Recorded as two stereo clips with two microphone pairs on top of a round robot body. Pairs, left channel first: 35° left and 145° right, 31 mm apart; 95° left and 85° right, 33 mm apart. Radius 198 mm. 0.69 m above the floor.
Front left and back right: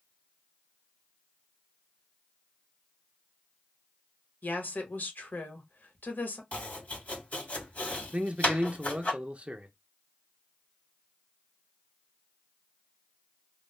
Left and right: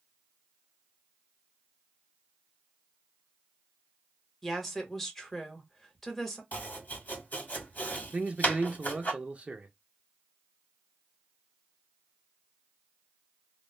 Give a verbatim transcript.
Yes, it was true. To this Things beginning to look a little serious.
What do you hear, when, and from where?
4.4 s a woman speaking: 15° left, 1.2 m
6.5 s chopping: 70° left, 1.6 m
8.1 s a man speaking: 120° right, 0.7 m